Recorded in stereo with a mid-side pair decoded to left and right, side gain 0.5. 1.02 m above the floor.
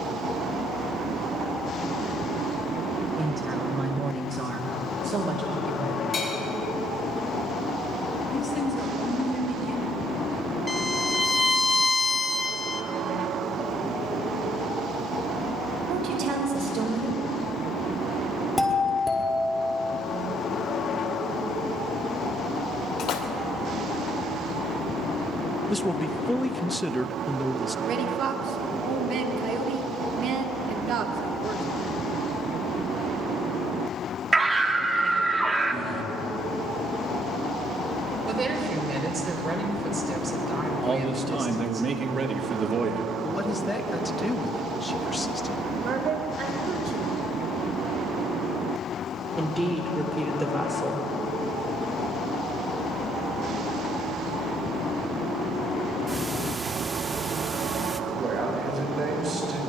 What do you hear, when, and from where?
3.2 s a woman speaking: 5° right, 1.2 m; by 6.0 s 70° right, 2.5 m
6.1 s a bell: 25° left, 7.5 m
8.3 s a woman speaking: 25° left, 5 m
10.7 s a violin: 20° left, 1.7 m
15.9 s a woman speaking: 60° right, 6.5 m
18.6 s a doorbell: 10° left, 3 m
23.0 s a splash: 65° left, 2.0 m
25.7 s a man speaking: 5° left, 0.7 m
27.9 s a woman speaking: 60° right, 1.9 m
34.3 s a scream: 15° right, 2.5 m
38.2 s a woman speaking: 30° right, 4.5 m
40.8 s a man speaking: 40° right, 1.8 m
43.2 s a man speaking: 20° left, 1.7 m
45.8 s a woman speaking: 55° right, 4.5 m
49.4 s a woman speaking: straight ahead, 4 m
56.1 s ticking: 15° right, 1.0 m
58.1 s a man speaking: 40° right, 7.5 m